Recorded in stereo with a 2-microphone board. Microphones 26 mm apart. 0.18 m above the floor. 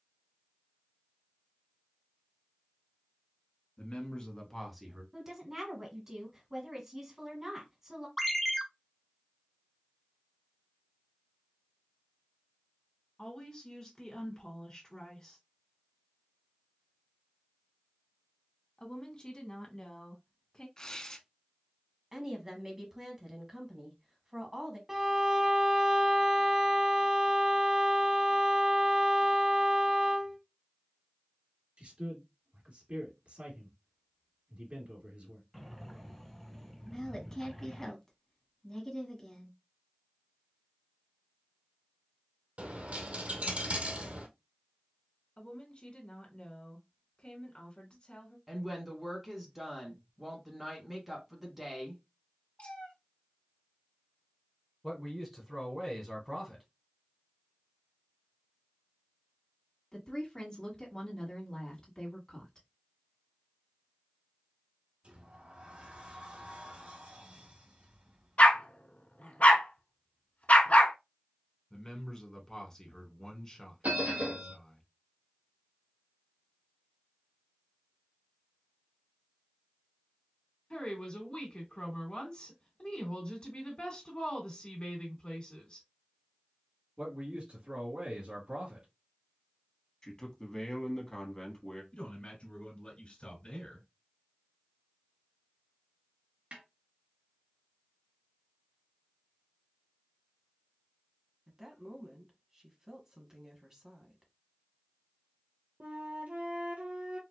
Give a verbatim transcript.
The members of the posse heard. It doesn't matter what you do, whether it's useful or not, so long. Always use the unpolished rice. A woman she did not know. Okay. Any of them may be planted in company, for all the. She stood like a spirit beside him, and he bent over his work. Well, it can't be helped. Negative again. A woman she did not know came and offered to tell her. And when the work is done, won't the night make up for the day? What we used to throw away is our profit. The three friends looked at one another and laughed. They were caught. The members of the posse heard one shot from the inside. Harry was a week at Cromer once, and he holds it to be the best of all the sea-bathing places. What we used to throw away is our profit. She took the veil in the convent where... You don't imagine we're going to let you stop there? At that moment, she felt something at her side.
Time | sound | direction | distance
3.8 | a man speaking | 50° left (ahead or behind) | 1.5 m
5.1 | a woman speaking | 15° right (ahead or behind) | 1.3 m
8.2 | a ringtone | centre (ahead or behind) | 0.6 m
13.2 | a woman speaking | 25° left (ahead or behind) | 1.4 m
18.8 | a woman speaking | 30° left (ahead or behind) | 1.1 m
20.8 | tearing paper | 25° left (ahead or behind) | 0.5 m
22.1 | a woman speaking | 20° right (ahead or behind) | 1.1 m
24.9 | a violin | 15° right (ahead or behind) | 0.6 m
31.8 | a man speaking | 50° right (ahead or behind) | 2.5 m
35.5 | breathing | centre (ahead or behind) | 0.7 m
36.9 | a woman speaking | 15° left (ahead or behind) | 1.2 m
42.6 | a dropped coin | 55° right (ahead or behind) | 0.8 m
45.4 | a woman speaking | 40° left (ahead or behind) | 1.4 m
48.5 | a woman speaking | 10° right (ahead or behind) | 1.6 m
52.6 | a cat meowing | 45° left (ahead or behind) | 0.9 m
54.8 | a man speaking | 5° right (ahead or behind) | 1.1 m
59.9 | a woman speaking | 30° left (ahead or behind) | 1.8 m
65.0 | a sliding door | 55° right (ahead or behind) | 2.5 m
68.4 | a dog barking | 60° left (ahead or behind) | 0.6 m
71.7 | a man speaking | 20° left (ahead or behind) | 1.3 m
73.8 | a bell | 80° right | 2 m
80.7 | a woman speaking | 40° left (ahead or behind) | 2.0 m
87.0 | a man speaking | 40° right (ahead or behind) | 1.7 m
90.0 | a man speaking | 20° left (ahead or behind) | 1.4 m
91.9 | a man speaking | 45° left (ahead or behind) | 2 m
96.5 | a snare drum | 45° right (ahead or behind) | 2.5 m
101.5 | a woman speaking | 20° right (ahead or behind) | 1.1 m
105.8 | a flute | 80° right | 1.4 m